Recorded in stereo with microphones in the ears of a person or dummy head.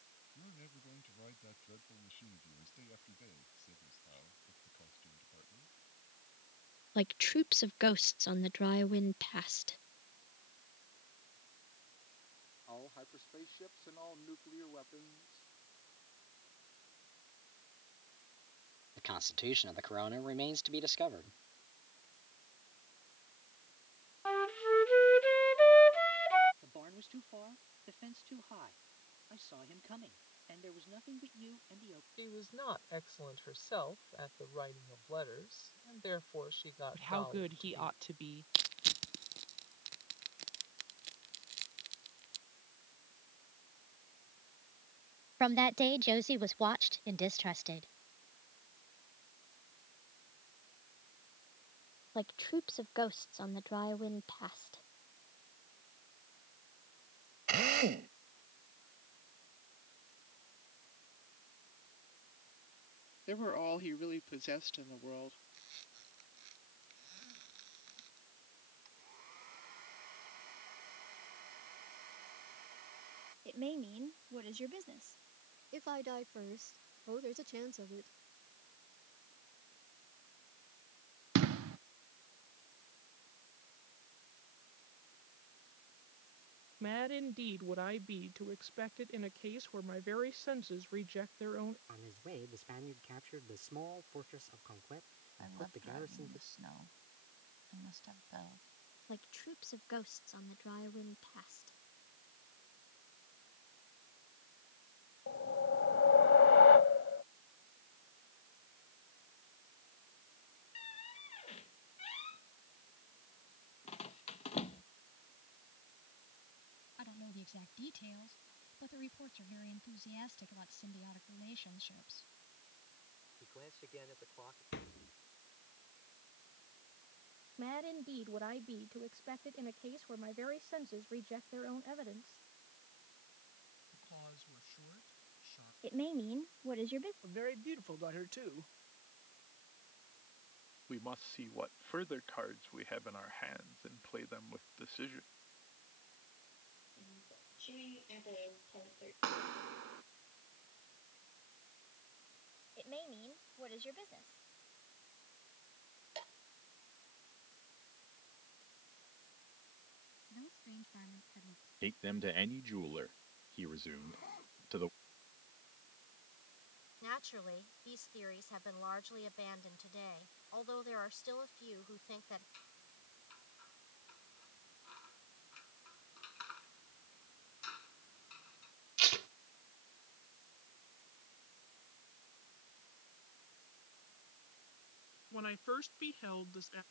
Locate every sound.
0.3 s a man speaking: 40° left (ahead or behind)
7.0 s a woman speaking: 50° left (ahead or behind)
12.7 s a man speaking: 20° left (ahead or behind)
19.0 s a man speaking: 25° right (ahead or behind)
24.2 s a flute: 5° left (ahead or behind)
26.6 s a man speaking: 40° right (ahead or behind)
32.2 s a woman speaking: 25° left (ahead or behind)
36.9 s a woman speaking: 25° right (ahead or behind)
38.5 s crushing: 60° right (ahead or behind)
45.4 s a woman speaking: 20° right (ahead or behind)
52.1 s a woman speaking: 20° left (ahead or behind)
57.5 s a drill: 45° right (ahead or behind)
63.3 s a woman speaking: 45° left (ahead or behind)
65.5 s a squeak: 85° right
68.8 s a hair dryer: 45° right (ahead or behind)
73.5 s a woman speaking: 35° right (ahead or behind)
75.7 s a woman speaking: 50° right (ahead or behind)
81.3 s an explosion: 75° right (ahead or behind)
86.8 s a woman speaking: 55° right (ahead or behind)
91.9 s a man speaking: 40° right (ahead or behind)
95.4 s a woman speaking: 70° right (ahead or behind)
99.1 s a woman speaking: 70° left (ahead or behind)
105.3 s a whoosh: 50° left (ahead or behind)
110.8 s a squeak: 35° left (ahead or behind)
117.0 s a woman speaking: 55° left (ahead or behind)
123.4 s a man speaking: 10° left (ahead or behind)
124.7 s a thud: 60° left (ahead or behind)
127.6 s a woman speaking: 40° right (ahead or behind)
133.9 s a woman speaking: 85° left
135.8 s a woman speaking: 10° right (ahead or behind)
137.2 s a man speaking: 45° right (ahead or behind)
140.9 s a man speaking: 10° left (ahead or behind)
147.0 s chewing: 40° left (ahead or behind)
149.2 s a clap: 60° right (ahead or behind)
152.8 s a woman speaking: 5° left (ahead or behind)
156.2 s dripping: 30° right (ahead or behind)
160.3 s a woman speaking: 55° left (ahead or behind)
161.8 s a man speaking: 20° right (ahead or behind)
163.9 s a zipper: 50° left (ahead or behind)
167.0 s a woman speaking: 65° left (ahead or behind)
172.5 s scissors: 90° left
179.0 s tape being pulled: 75° right (ahead or behind)
185.3 s a woman speaking: 70° left (ahead or behind)